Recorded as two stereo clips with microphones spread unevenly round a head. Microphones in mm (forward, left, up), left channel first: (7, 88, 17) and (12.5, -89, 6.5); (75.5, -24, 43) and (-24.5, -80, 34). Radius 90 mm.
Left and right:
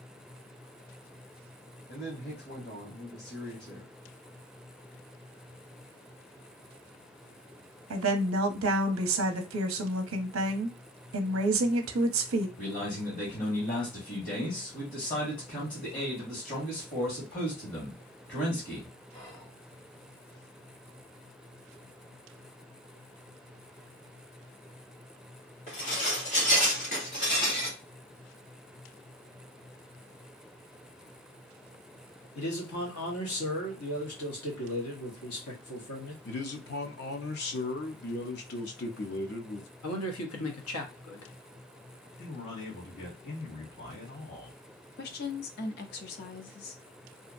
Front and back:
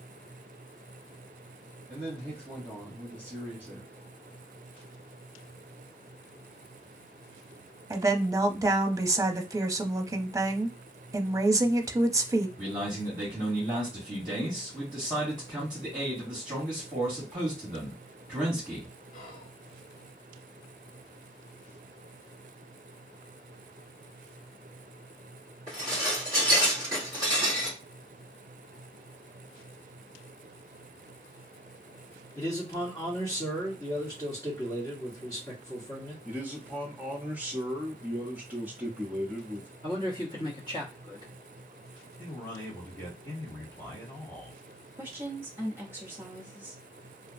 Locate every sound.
1.9 s a man speaking: 135° left, 1.4 m
7.9 s a woman speaking: 90° right, 0.7 m
12.6 s a man speaking: 140° left, 1.6 m
19.1 s whispering: 30° left, 1.3 m
25.7 s dishes clattering: 140° left, 1.7 m
32.4 s a man speaking: 100° left, 1.3 m
36.2 s a man speaking: 125° left, 0.6 m
39.8 s a man speaking: 95° left, 0.9 m
42.2 s a man speaking: 105° left, 1.5 m
45.0 s a woman speaking: 130° left, 0.5 m